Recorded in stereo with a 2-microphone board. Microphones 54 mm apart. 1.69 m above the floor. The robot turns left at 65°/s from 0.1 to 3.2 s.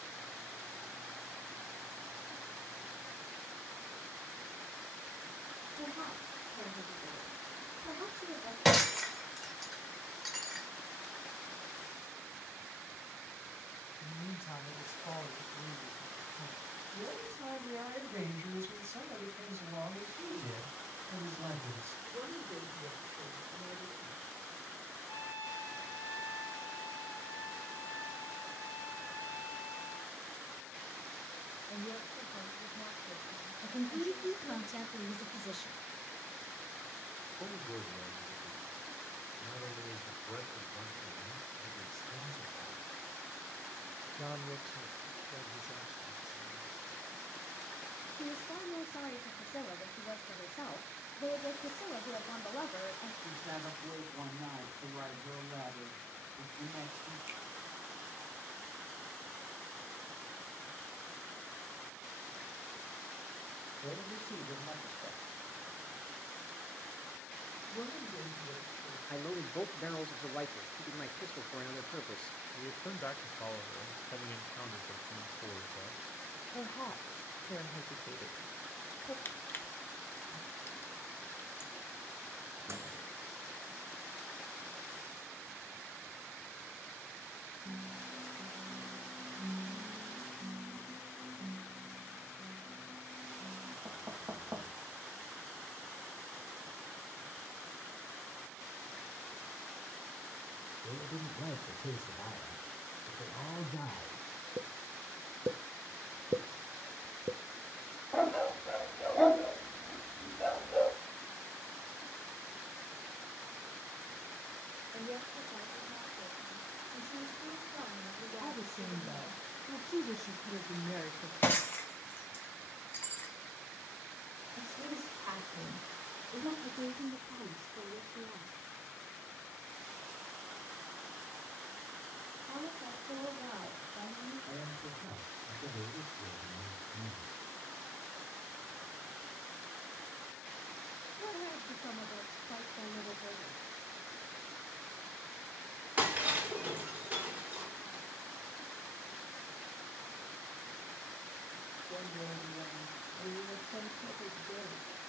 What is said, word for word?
Meantime, it was falling to breathe. The only time we are in danger is when somebody comes along and feeds it. And is like this. What is it here? And your support is not taken. A completed new contact leaves the position. All good, man. Not only is the breadth of vertical length, but it extends above. John looks at Fred disastrous. She was far more sorry for Priscilla than she was for herself, though it was Priscilla who had won the lover, and she sat up late one night to write her letter. It's the next week. What did you see with the microscope? What are you doing here? I loaded both barrels of the rifle, keeping my pistol for another purpose. We had turned back to follow her, having encountered her coming towards us. Perhaps, Kara hesitated. Per They didn't like the taste of iron, but they all died. And yet the fight was not taken, and she was still strong in her resolve. All the same, though, don't you wish you could have been married to them? As sweet as Catherine, look, I gave him the price for which he asked. How was that poor wife, Bunyan? I am perhaps a better whistler than most men. What has become of that spiteful little biddy? One way and the end, and we had some trouble together.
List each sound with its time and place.
5.8 s a woman speaking: 50° right (ahead or behind), 5 m
8.7 s breaking glass: centre (ahead or behind), 2.0 m
14.0 s a man speaking: 50° left (ahead or behind), 1.7 m
16.9 s a man speaking: 55° right (ahead or behind), 5.5 m
22.1 s a woman speaking: 55° right (ahead or behind), 5.5 m
25.1 s a trumpet: 65° right (ahead or behind), 5 m
31.7 s a woman speaking: 65° left (ahead or behind), 1.7 m
33.6 s a woman speaking: centre (ahead or behind), 1.1 m
37.4 s a man speaking: 10° left (ahead or behind), 2 m
44.1 s a man speaking: 5° right (ahead or behind), 0.7 m
48.1 s a woman speaking: 45° left (ahead or behind), 0.9 m
53.2 s a woman speaking: 45° right (ahead or behind), 3 m
57.3 s a finger snap: 50° right (ahead or behind), 1.2 m
63.8 s a man speaking: 35° left (ahead or behind), 2.5 m
67.7 s a woman speaking: 60° left (ahead or behind), 3 m
69.1 s a man speaking: 20° left (ahead or behind), 0.7 m
72.5 s a man speaking: 40° left (ahead or behind), 0.6 m
76.5 s a woman speaking: 45° left (ahead or behind), 0.7 m
79.2 s crushing: 50° left (ahead or behind), 0.8 m
82.7 s a microwave: 50° right (ahead or behind), 0.7 m
87.7 s a guitar: 65° right (ahead or behind), 5 m
93.8 s knocking: 50° right (ahead or behind), 1.3 m
100.8 s a man speaking: 45° left (ahead or behind), 1.1 m
104.6 s a pop: 60° right (ahead or behind), 0.5 m
108.1 s a dog barking: 10° left (ahead or behind), 1.3 m
114.9 s a woman speaking: 60° right (ahead or behind), 5 m
118.4 s a woman speaking: centre (ahead or behind), 0.9 m
121.4 s breaking glass: 40° left (ahead or behind), 1.3 m
124.6 s a woman speaking: 75° right (ahead or behind), 3.5 m
126.6 s a woman speaking: 70° right (ahead or behind), 1.0 m
132.4 s a woman speaking: 55° right (ahead or behind), 4 m
134.5 s a man speaking: 55° right (ahead or behind), 4 m
141.2 s a woman speaking: 75° left (ahead or behind), 1.0 m
146.0 s breaking glass: 30° right (ahead or behind), 3 m
151.9 s a woman speaking: 85° left, 2 m